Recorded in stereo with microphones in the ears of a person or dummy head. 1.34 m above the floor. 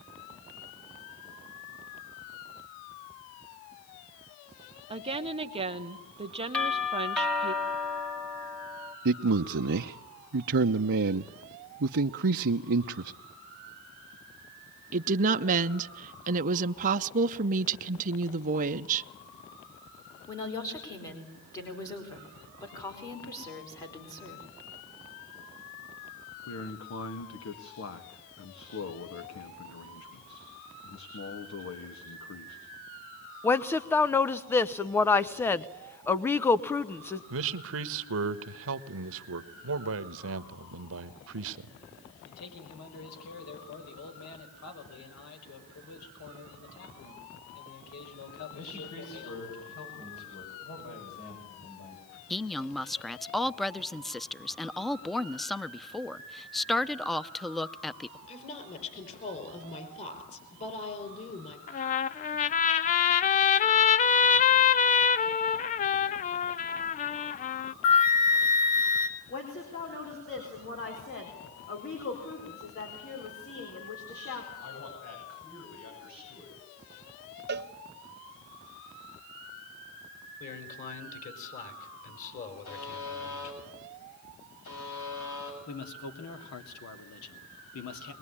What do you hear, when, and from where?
4.9 s a woman speaking: 30° right (ahead or behind), 0.9 m
6.5 s a doorbell: centre (ahead or behind), 2.5 m
9.1 s a man speaking: 55° right (ahead or behind), 0.6 m
14.9 s a woman speaking: 40° right (ahead or behind), 0.5 m
20.3 s a woman speaking: 15° left (ahead or behind), 3.5 m
26.5 s a man speaking: 65° left (ahead or behind), 2 m
33.4 s a woman speaking: 10° left (ahead or behind), 0.8 m
37.3 s a man speaking: 70° right (ahead or behind), 1.0 m
42.2 s a man speaking: 85° left, 5 m
48.5 s a man speaking: 85° left, 7.5 m
52.3 s a woman speaking: centre (ahead or behind), 0.6 m
58.3 s a woman speaking: 40° left (ahead or behind), 5 m
61.7 s a trumpet: 30° left (ahead or behind), 0.5 m
67.8 s a flute: 60° left (ahead or behind), 2 m
69.3 s a woman speaking: 45° left (ahead or behind), 4.5 m
74.6 s a man speaking: 55° left (ahead or behind), 9.5 m
77.5 s a cowbell: 55° right (ahead or behind), 0.6 m
80.4 s a man speaking: 45° left (ahead or behind), 3.5 m
82.7 s a buzzer: 70° left (ahead or behind), 6.5 m
85.7 s a man speaking: 75° left (ahead or behind), 2.5 m